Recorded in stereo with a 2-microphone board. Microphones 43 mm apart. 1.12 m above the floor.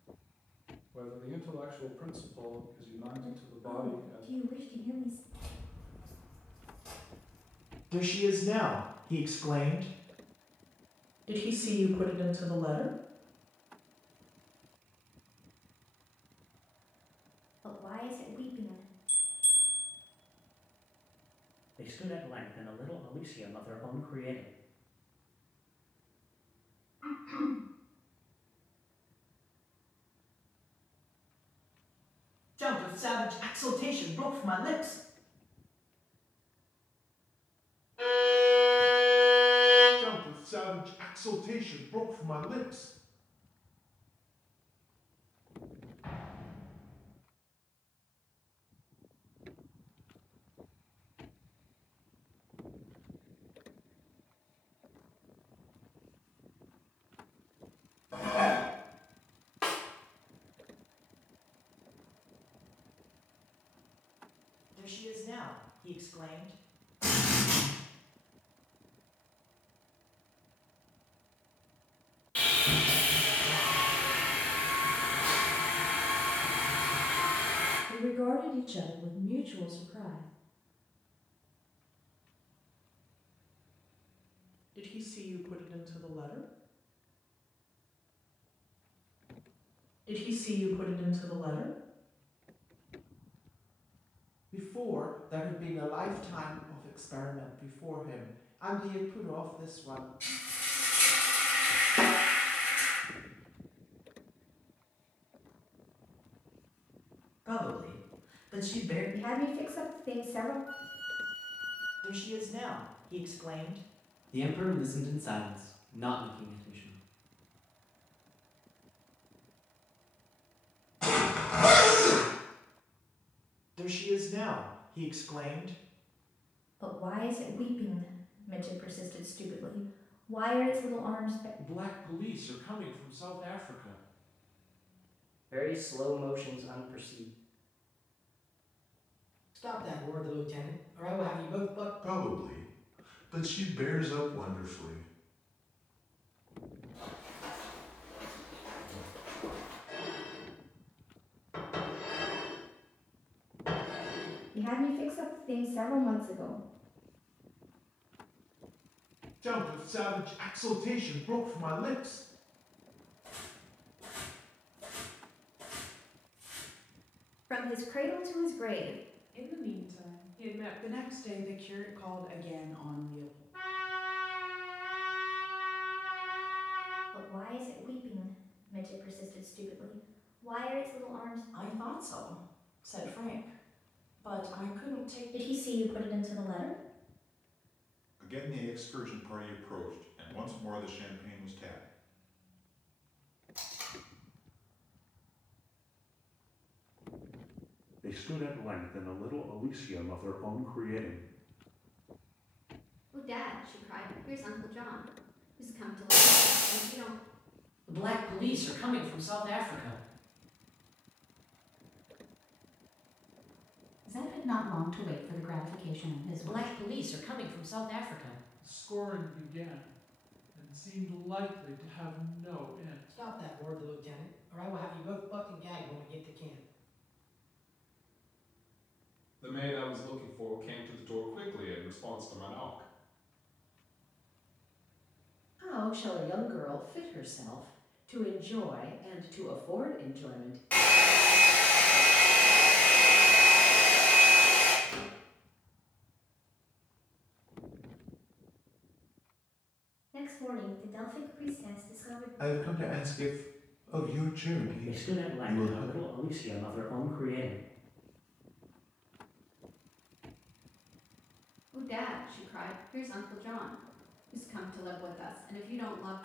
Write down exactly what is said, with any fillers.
Whether the intellectual principle is uniting to the body. Oh, do you wish to hear me? There she is now, he exclaimed. Did he see you put it into the letter? But why is it weeping? They stood at length in a little Elysium of their own creating. Shout of savage exultation broke from my lips. Shout of savage exultation broke from my lips. There she is now, he exclaimed. They regarded each other with mutual surprise. Did he see you put it into the letter? Did he see you put it into the letter? Before, there had been a lifetime of experiment before him, and he had put off this one. Probably, but she barely had me fix up the thing several. There she is now, he exclaimed. The Emperor listened in silence, not making attention. There she is now, he exclaimed. But why is it weeping? Minton persisted stupidly. Why are its little arms... Black police are coming from South Africa. Very slow motions unperceived. Stop that word, the lieutenant, or I will have you both but... Probably, but she bears up wonderfully. You had me fix up the thing several months ago. Shout of savage exultation broke from my lips. From his cradle to his grave. In the meantime, he had met the next day. The curate called again on Leopold. But why is it weeping? Minton persisted stupidly. Why are its little arms... I thought so, said Frank. But I couldn't take... Did he see you put it into the letter? Again the excursion party approached, and once more the champagne was tapped. They stood at length in a little Elysium of their own creating. Oh, Dad, she cried, here's Uncle John, who's come to live, and you don't... The Black Police are coming from South Africa. Zed had not long to wait for the gratification of his Black wish. Police are coming from South Africa. The scoring began, and seemed likely to have no end. Stop that word, Lieutenant, or I will have you both buck and gag when we get to camp. The maid I was looking for came to the door quickly in response to my knock. How shall a young girl fit herself to enjoy and to afford enjoyment? Next morning, the Delphic priestess discovered... I have come to ask if, of your charity... They stood at length in a little Elysium of their own creating. Oh, Dad, she cried, here's Uncle John, who's come to live with us, and if you don't love...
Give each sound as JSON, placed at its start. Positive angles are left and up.
{"t": 0.9, "sound": "a man speaking", "side_deg": -20, "distance_m": 0.6}
{"t": 3.2, "sound": "a woman speaking", "side_deg": 60, "distance_m": 0.7}
{"t": 5.3, "sound": "keys jangling", "side_deg": 20, "distance_m": 1.0}
{"t": 7.9, "sound": "a man speaking", "side_deg": 25, "distance_m": 0.9}
{"t": 11.3, "sound": "a woman speaking", "side_deg": -55, "distance_m": 0.6}
{"t": 17.6, "sound": "a woman speaking", "side_deg": 40, "distance_m": 0.5}
{"t": 19.1, "sound": "a bell", "side_deg": 40, "distance_m": 1.2}
{"t": 21.8, "sound": "a man speaking", "side_deg": 45, "distance_m": 0.6}
{"t": 27.0, "sound": "throat clearing", "side_deg": 15, "distance_m": 0.9}
{"t": 32.6, "sound": "a man speaking", "side_deg": 70, "distance_m": 1.8}
{"t": 38.0, "sound": "a violin", "side_deg": 40, "distance_m": 1.3}
{"t": 40.0, "sound": "a man speaking", "side_deg": 5, "distance_m": 0.7}
{"t": 46.0, "sound": "an explosion", "side_deg": 40, "distance_m": 1.1}
{"t": 58.1, "sound": "dishes clattering", "side_deg": 75, "distance_m": 0.6}
{"t": 59.6, "sound": "a snare drum", "side_deg": 15, "distance_m": 0.9}
{"t": 64.8, "sound": "a man speaking", "side_deg": 35, "distance_m": 0.8}
{"t": 67.0, "sound": "a drill", "side_deg": 70, "distance_m": 1.7}
{"t": 72.3, "sound": "sawing", "side_deg": 35, "distance_m": 0.8}
{"t": 77.9, "sound": "a woman speaking", "side_deg": -10, "distance_m": 0.8}
{"t": 84.8, "sound": "a woman speaking", "side_deg": 5, "distance_m": 0.6}
{"t": 90.1, "sound": "a woman speaking", "side_deg": 65, "distance_m": 1.8}
{"t": 94.5, "sound": "a woman speaking", "side_deg": 30, "distance_m": 0.8}
{"t": 100.2, "sound": "frying", "side_deg": 60, "distance_m": 1.9}
{"t": 102.0, "sound": "a snare drum", "side_deg": -5, "distance_m": 0.5}
{"t": 107.5, "sound": "a man speaking", "side_deg": 50, "distance_m": 1.6}
{"t": 109.1, "sound": "a woman speaking", "side_deg": 45, "distance_m": 0.8}
{"t": 110.7, "sound": "a flute", "side_deg": 25, "distance_m": 1.1}
{"t": 112.0, "sound": "a man speaking", "side_deg": -25, "distance_m": 0.5}
{"t": 114.3, "sound": "a man speaking", "side_deg": 55, "distance_m": 0.8}
{"t": 121.0, "sound": "a zipper", "side_deg": 15, "distance_m": 0.7}
{"t": 123.8, "sound": "a man speaking", "side_deg": -10, "distance_m": 0.6}
{"t": 126.8, "sound": "a woman speaking", "side_deg": 50, "distance_m": 0.8}
{"t": 131.6, "sound": "a man speaking", "side_deg": 55, "distance_m": 0.7}
{"t": 135.5, "sound": "a man speaking", "side_deg": -55, "distance_m": 0.6}
{"t": 139.6, "sound": "a man speaking", "side_deg": 15, "distance_m": 1.0}
{"t": 142.0, "sound": "a man speaking", "side_deg": 5, "distance_m": 1.2}
{"t": 146.9, "sound": "running footsteps", "side_deg": 10, "distance_m": 1.8}
{"t": 149.9, "sound": "dishes clattering", "side_deg": 75, "distance_m": 1.4}
{"t": 154.5, "sound": "a woman speaking", "side_deg": 60, "distance_m": 0.8}
{"t": 159.4, "sound": "a man speaking", "side_deg": 45, "distance_m": 0.8}
{"t": 163.2, "sound": "footsteps", "side_deg": 35, "distance_m": 1.9}
{"t": 167.5, "sound": "a woman speaking", "side_deg": 55, "distance_m": 0.5}
{"t": 169.3, "sound": "a woman speaking", "side_deg": 20, "distance_m": 1.5}
{"t": 170.8, "sound": "a woman speaking", "side_deg": 30, "distance_m": 0.7}
{"t": 173.5, "sound": "a trumpet", "side_deg": 40, "distance_m": 1.6}
{"t": 177.1, "sound": "a woman speaking", "side_deg": 15, "distance_m": 1.1}
{"t": 181.5, "sound": "a woman speaking", "side_deg": 65, "distance_m": 1.9}
{"t": 185.3, "sound": "a woman speaking", "side_deg": 70, "distance_m": 1.6}
{"t": 188.2, "sound": "a man speaking", "side_deg": 0, "distance_m": 0.6}
{"t": 193.6, "sound": "tape being pulled", "side_deg": -45, "distance_m": 0.5}
{"t": 198.0, "sound": "a man speaking", "side_deg": -5, "distance_m": 1.0}
{"t": 203.1, "sound": "a woman speaking", "side_deg": 10, "distance_m": 0.6}
{"t": 206.1, "sound": "frying", "side_deg": 55, "distance_m": 1.2}
{"t": 207.9, "sound": "a man speaking", "side_deg": 40, "distance_m": 1.7}
{"t": 214.1, "sound": "a woman speaking", "side_deg": 20, "distance_m": 0.8}
{"t": 216.4, "sound": "a man speaking", "side_deg": 20, "distance_m": 0.6}
{"t": 218.6, "sound": "a woman speaking", "side_deg": -25, "distance_m": 0.8}
{"t": 223.1, "sound": "a man speaking", "side_deg": 65, "distance_m": 1.8}
{"t": 229.4, "sound": "a man speaking", "side_deg": 60, "distance_m": 1.6}
{"t": 235.6, "sound": "a woman speaking", "side_deg": 65, "distance_m": 0.9}
{"t": 240.7, "sound": "a hair dryer", "side_deg": 30, "distance_m": 0.5}
{"t": 244.8, "sound": "a microwave", "side_deg": 10, "distance_m": 0.6}
{"t": 250.1, "sound": "a woman speaking", "side_deg": 85, "distance_m": 1.4}
{"t": 252.4, "sound": "a man speaking", "side_deg": 65, "distance_m": 1.0}
{"t": 254.8, "sound": "a man speaking", "side_deg": 80, "distance_m": 1.6}
{"t": 261.7, "sound": "a woman speaking", "side_deg": 50, "distance_m": 0.9}